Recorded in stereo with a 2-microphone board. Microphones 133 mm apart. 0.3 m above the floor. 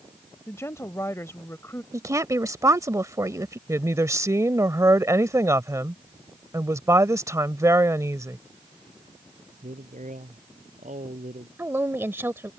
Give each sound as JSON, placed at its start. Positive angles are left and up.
{"t": 0.5, "sound": "a woman speaking", "side_deg": 20}
{"t": 1.9, "sound": "a woman speaking", "side_deg": -25}
{"t": 3.7, "sound": "a woman speaking", "side_deg": -25}
{"t": 9.6, "sound": "a man speaking", "side_deg": -70}
{"t": 11.6, "sound": "a woman speaking", "side_deg": -20}